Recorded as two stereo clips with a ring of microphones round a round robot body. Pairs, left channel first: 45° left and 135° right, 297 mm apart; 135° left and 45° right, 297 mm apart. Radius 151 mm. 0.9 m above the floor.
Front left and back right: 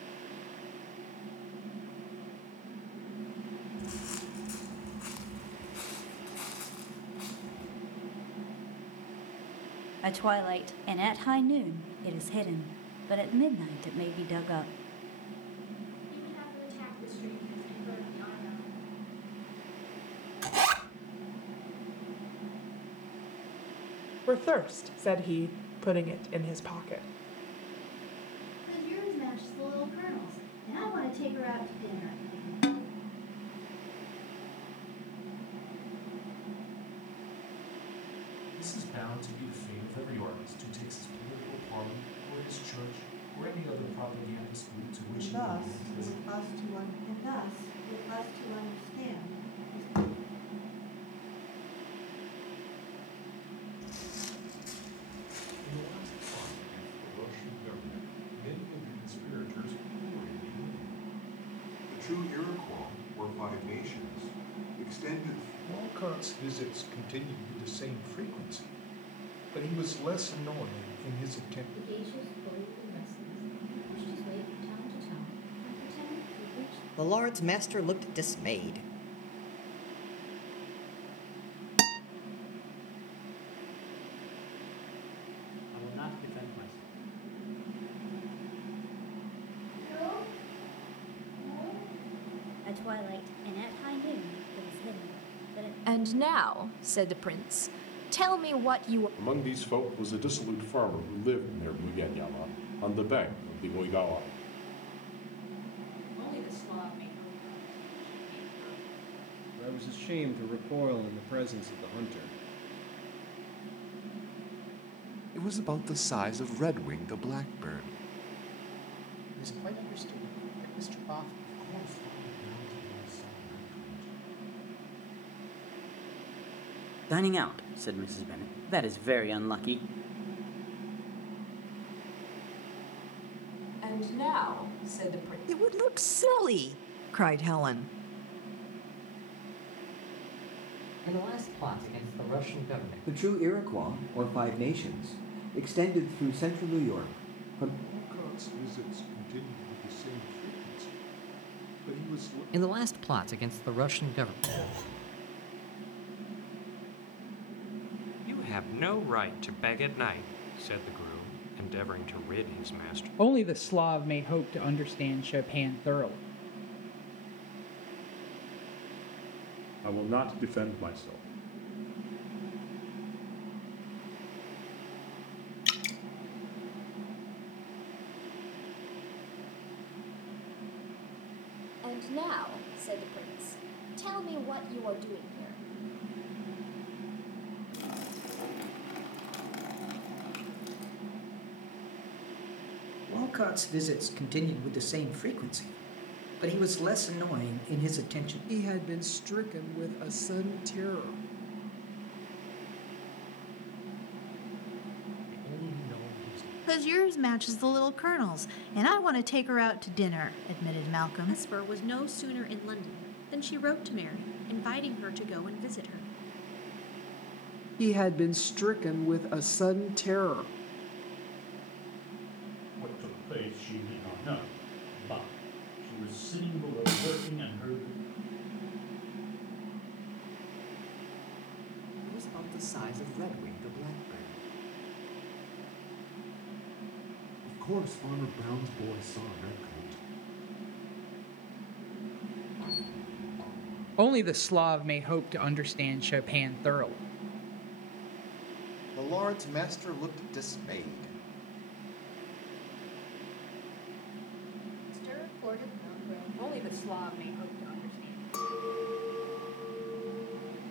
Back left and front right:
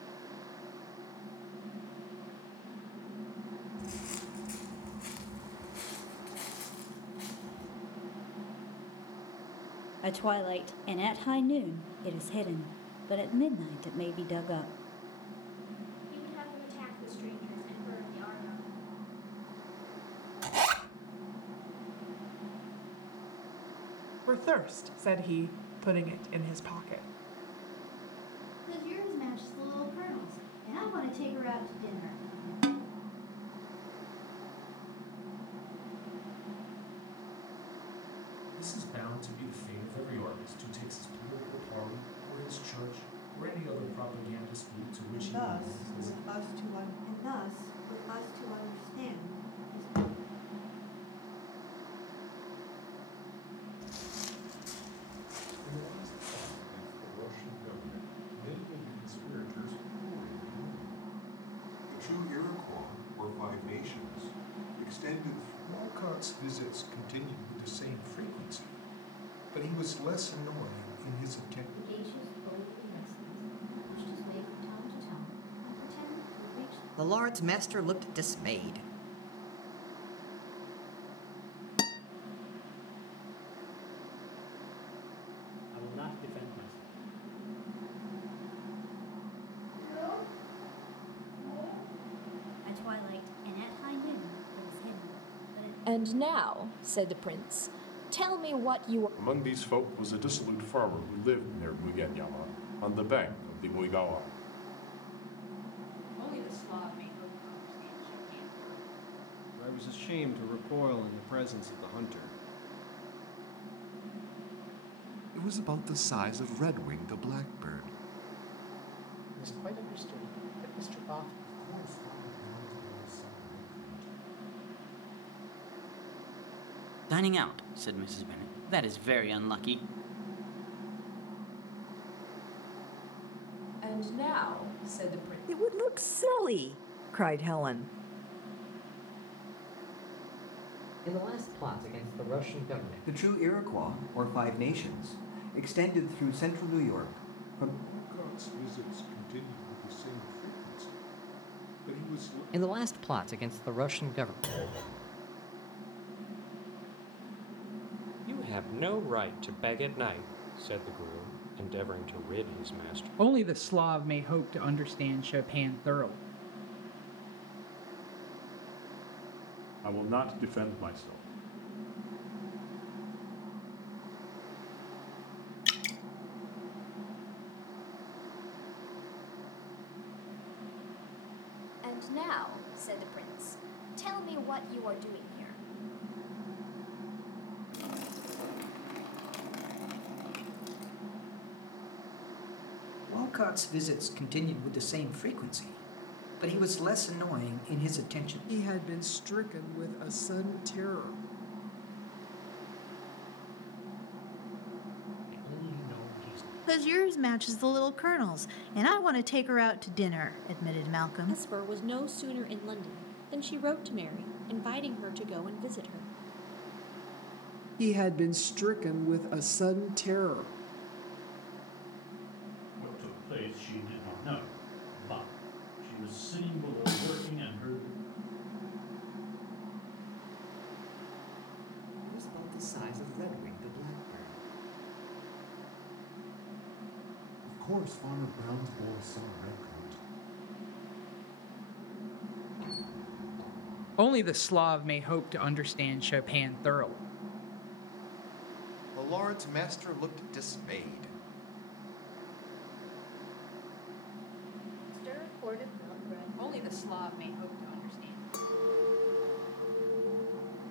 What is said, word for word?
At twilight and at high noon it is hidden, but at midnight it may be dug up. You would have to attack the strangers and burn the armor. For thirst, said he, putting it in his pocket. Because yours matches the little colonel's, and I want to take her out to dinner. This is bound to be the fate of every artist who takes his political party, or his church, or any other propaganda school to which he belongs. With us to un- and thus, with us to understand is nothing. In the last century, for the Russian government, many of the conspirators were already known. The true Iroquois, or Five Nations, extended. Walcott's visits continued with the same frequency, but he was less annoying in his attempt. Audacious, bold, and restless, he pushed his way from town to town and pretended to be rich. The Lord's master looked dismayed. I will not defend myself. At twilight and at high noon, it is hidden. And now, said the prince, tell me what you are. Among these folk was a dissolute farmer who lived near Muganyama, on the bank of the Oigawa. Only the Slav may hope for. I was ashamed to recoil in the presence of the hunter. It was about the size of Redwing the blackbird. It was quite understood that Mister Boff, of course, Dining out, said Missus Bennet. That is very unlucky. And now, said the prince. It would look silly, cried Helen. In the last plot against the Russian government, the true Iroquois, or Five Nations, extended through central New York. From Walcott's visits continued with the same frequency, but he was... In the last plot against the Russian government... You have no right to beg at night, said the groom, endeavoring to rid his master. Only the Slav may hope to understand Chopin thoroughly. I will not defend myself. And now, said the prince, tell me what you are doing here. Walcott's visits continued with the same frequency, but he was less annoying in his attention. He had been stricken with a sudden terror. Because yours matches the little colonel's, and I want to take her out to dinner, admitted Malcolm. Hesper was no sooner in London than she wrote to Mary, inviting her to go and visit her. He had been stricken with a sudden terror. Place she did not know, but she was sitting below working and heard it was about the size of Redwing the blackbird. Of course, Farmer Brown's boy saw Redcoat. Only the Slav may hope to understand Chopin thoroughly. The Lord's master looked dismayed. Only the Slav may hope to understand.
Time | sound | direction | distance
3.8 | footsteps | 70° left | 3.5 m
10.0 | a woman speaking | 155° right | 1.2 m
16.1 | a woman speaking | 100° left | 4.5 m
20.4 | a zipper | 90° right | 1.9 m
24.3 | a woman speaking | 45° right | 1.0 m
28.7 | a woman speaking | 105° left | 9 m
32.6 | a snare drum | 5° right | 1.0 m
38.6 | a man speaking | 85° left | 8.5 m
45.1 | a woman speaking | 125° left | 5.5 m
47.0 | a woman speaking | 105° left | 9 m
50.0 | a thud | 85° left | 7.5 m
53.8 | footsteps | 110° left | 3 m
55.6 | a man speaking | 125° right | 4.5 m
61.9 | a man speaking | 125° left | 9.5 m
65.7 | a man speaking | 140° left | 5 m
71.7 | a woman speaking | 165° left | 4 m
77.0 | a man speaking | 15° right | 0.9 m
81.8 | a guitar | 150° right | 0.5 m
85.7 | a man speaking | 85° left | 2.5 m
89.8 | a child speaking | 145° right | 4 m
92.7 | a woman speaking | 80° right | 1.9 m
95.9 | a woman speaking | 115° right | 0.7 m
99.2 | a man speaking | 115° left | 1.9 m
106.2 | a woman speaking | 100° left | 9 m
109.6 | a man speaking | 165° left | 1.1 m
115.3 | a man speaking | 45° right | 0.8 m
119.4 | a man speaking | 130° right | 3.5 m
121.4 | a man speaking | 90° left | 5.5 m
127.1 | a man speaking | 55° right | 0.9 m
133.8 | a woman speaking | 75° left | 4 m
135.5 | a woman speaking | 130° right | 0.6 m
141.1 | a man speaking | 130° right | 2.5 m
143.1 | a man speaking | 150° left | 1.4 m
147.8 | a man speaking | 175° right | 1.6 m
152.5 | a man speaking | 130° right | 0.6 m
154.4 | a clunk | 140° right | 1.4 m
158.3 | a man speaking | 25° left | 0.9 m
163.2 | a woman speaking | 15° right | 0.5 m
169.8 | a man speaking | 80° right | 1.1 m
175.7 | dripping | 85° left | 1.3 m
181.8 | a woman speaking | 150° left | 1.9 m
187.7 | a splash | 95° left | 5 m
193.1 | a man speaking | 175° left | 3 m
198.5 | a woman speaking | 175° left | 1.3 m
205.3 | a man speaking | 175° left | 3 m
206.7 | a woman speaking | 85° left | 0.6 m
211.3 | a woman speaking | 20° left | 0.9 m
217.8 | a woman speaking | 35° right | 0.9 m
222.8 | a man speaking | 130° left | 5 m
226.9 | a snare drum | 150° right | 1.2 m
232.1 | a man speaking | 105° right | 3 m
237.4 | a man speaking | 90° right | 1.7 m
242.6 | a squeak | 75° left | 8.5 m
244.0 | a woman speaking | 175° left | 0.6 m
248.9 | a man speaking | 125° left | 2 m
254.9 | a woman speaking | 130° right | 4.5 m
256.4 | a woman speaking | 130° left | 3 m
258.3 | a clink | 85° left | 1.8 m